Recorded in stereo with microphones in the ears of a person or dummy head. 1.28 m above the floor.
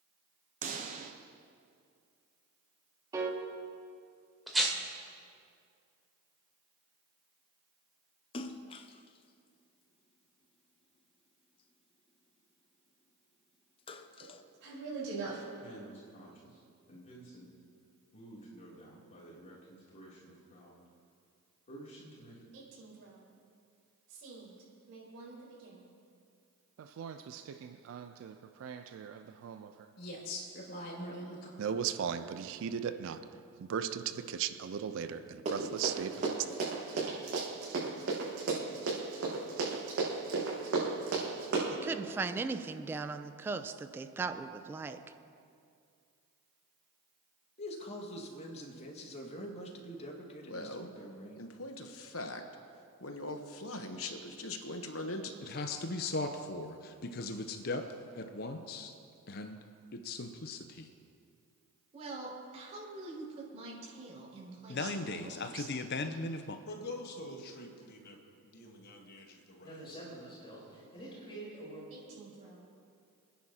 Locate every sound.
0.6 s a pop: 40° right (ahead or behind), 0.9 m
3.1 s a piano: 20° right (ahead or behind), 1.5 m
4.5 s tearing paper: centre (ahead or behind), 1.8 m
8.3 s a splash: 30° left (ahead or behind), 0.5 m
14.2 s a woman speaking: 70° right (ahead or behind), 5 m
15.6 s a man speaking: 45° left (ahead or behind), 3 m
22.5 s a woman speaking: 85° right, 4.5 m
26.8 s a man speaking: 80° right, 0.6 m
30.0 s a woman speaking: 50° left (ahead or behind), 5 m
31.6 s a man speaking: 75° right (ahead or behind), 0.8 m
35.5 s running footsteps: 45° right (ahead or behind), 5.5 m; by 41.6 s 65° right (ahead or behind), 5 m
41.7 s a woman speaking: 15° right (ahead or behind), 0.6 m
47.6 s a man speaking: 35° left (ahead or behind), 1.9 m
50.5 s a man speaking: 75° left (ahead or behind), 1.1 m
55.4 s a man speaking: 50° left (ahead or behind), 0.7 m
61.9 s a woman speaking: 40° right (ahead or behind), 5 m
64.7 s a man speaking: 55° left (ahead or behind), 0.7 m
66.7 s a man speaking: 55° left (ahead or behind), 1.6 m
69.6 s a man speaking: 30° left (ahead or behind), 4.5 m
71.9 s a woman speaking: 40° right (ahead or behind), 5 m